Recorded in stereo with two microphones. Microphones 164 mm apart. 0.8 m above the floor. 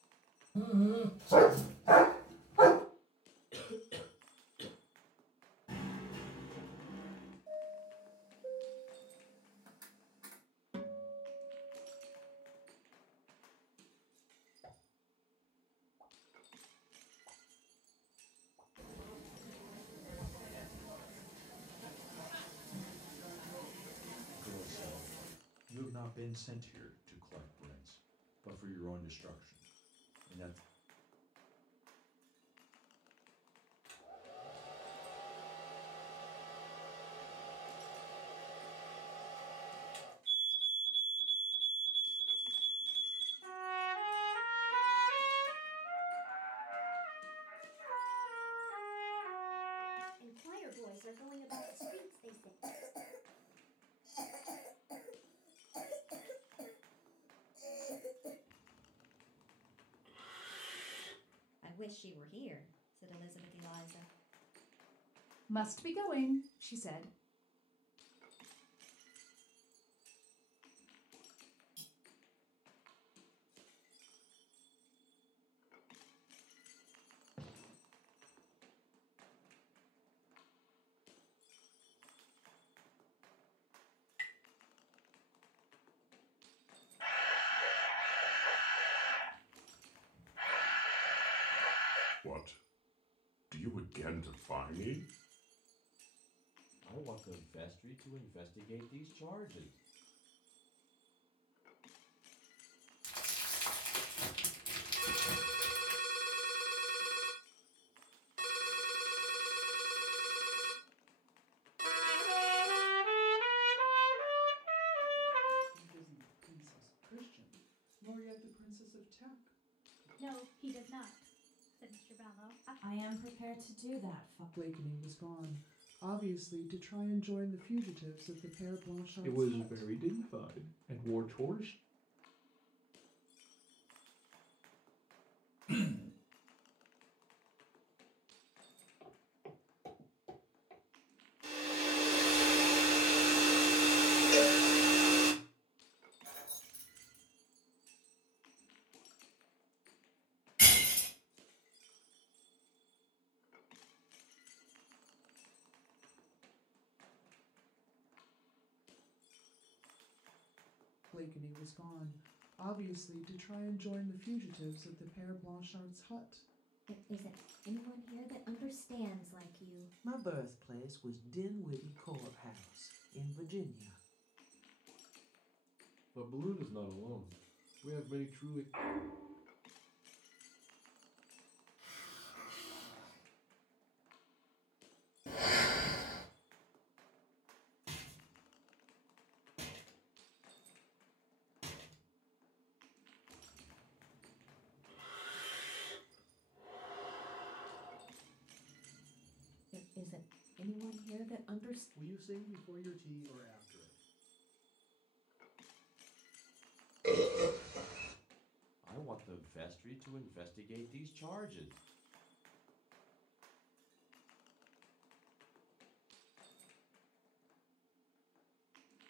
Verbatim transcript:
You have not been sent here to collect brains, but for your own destruction. And that's... And choir boys are going about the streets, they say. I wish she were here, said Elizabeth Eliza. Must be going, she said. What? Do you again defy me? I want the vestry to investigate these charges. He doesn't Princess Christian, nor yet the Princess of Teck. No, he does not. Mister Brownlow. I am prepared to do that. Awakening was gone, obviously to try and join the fugitives of the Père Blanchard's It was hut. Very dignified, and wore tortoise. Awakening was gone, obviously to try and join the fugitives of the Père Blanchard's hut. There isn't anyone here that understands like you. My birthplace was Dinwiddie Courthouse in Virginia. But Balloon is not alone. We have many truly... Isn't anyone here that understands? Will you sing before your tea or after it? I want the vestry to investigate these charges.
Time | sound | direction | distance
0.6 | a dog barking | 40° left (ahead or behind) | 1.4 m
3.5 | a cough | 45° left (ahead or behind) | 1.1 m
5.7 | knocking | 30° left (ahead or behind) | 1.0 m
7.5 | a chime | 25° right (ahead or behind) | 0.9 m
10.7 | a guitar | 35° right (ahead or behind) | 0.5 m
14.6 | a pop | 30° right (ahead or behind) | 1.1 m
18.8 | frying | 40° right (ahead or behind) | 1.5 m
24.4 | a man speaking | 25° right (ahead or behind) | 0.7 m
33.9 | a hair dryer | 40° left (ahead or behind) | 1.2 m
40.2 | a fire alarm | 20° right (ahead or behind) | 1.9 m
43.4 | a trumpet | 45° left (ahead or behind) | 1.3 m
50.2 | a woman speaking | 60° left (ahead or behind) | 0.8 m
51.5 | a cough | 25° left (ahead or behind) | 0.7 m
58.5 | breathing | 5° right (ahead or behind) | 1.3 m
61.6 | a woman speaking | 45° left (ahead or behind) | 0.5 m
65.5 | a woman speaking | 15° left (ahead or behind) | 0.5 m
71.8 | cutlery clinking | 40° left (ahead or behind) | 1.5 m
77.4 | a gunshot | 5° left (ahead or behind) | 0.6 m
84.2 | tapping | 35° left (ahead or behind) | 1.4 m
87.0 | a camera shutter | 30° left (ahead or behind) | 0.8 m
92.2 | a man speaking | 15° left (ahead or behind) | 0.7 m
96.8 | a man speaking | 30° left (ahead or behind) | 0.5 m
103.0 | crumpling | 30° left (ahead or behind) | 1.3 m
105.0 | a ringtone | 60° right (ahead or behind) | 0.8 m
111.8 | a trumpet | 40° right (ahead or behind) | 0.6 m
115.7 | a woman speaking | 45° right (ahead or behind) | 1.0 m
120.2 | a woman speaking | 5° right (ahead or behind) | 1.0 m
122.8 | a woman speaking | 40° right (ahead or behind) | 1.7 m
124.5 | a woman speaking | 15° right (ahead or behind) | 0.5 m
129.2 | a man speaking | 5° left (ahead or behind) | 0.5 m
135.7 | throat clearing | 35° left (ahead or behind) | 1.5 m
139.0 | footsteps | 10° right (ahead or behind) | 0.8 m
141.4 | a hair dryer | 40° right (ahead or behind) | 0.8 m
144.3 | a cowbell | 45° left (ahead or behind) | 1.2 m
146.2 | keys jangling | 75° right (ahead or behind) | 1.0 m
150.6 | breaking glass | 60° left (ahead or behind) | 1.0 m
161.1 | a woman speaking | 15° left (ahead or behind) | 0.6 m
166.9 | a woman speaking | 15° left (ahead or behind) | 0.9 m
170.0 | a woman speaking | 15° right (ahead or behind) | 0.6 m
176.2 | a man speaking | 15° right (ahead or behind) | 0.8 m
178.7 | a clunk | 45° right (ahead or behind) | 0.9 m
181.8 | a hiss | 40° left (ahead or behind) | 0.6 m
185.3 | breathing | 55° left (ahead or behind) | 0.5 m
187.9 | a rattle | 40° right (ahead or behind) | 0.5 m
193.3 | breathing | 25° right (ahead or behind) | 1.4 m
199.7 | a woman speaking | 10° right (ahead or behind) | 0.7 m
201.9 | a man speaking | 10° right (ahead or behind) | 0.7 m
207.0 | a bird | 70° right (ahead or behind) | 0.9 m
208.8 | a man speaking | 5° left (ahead or behind) | 0.6 m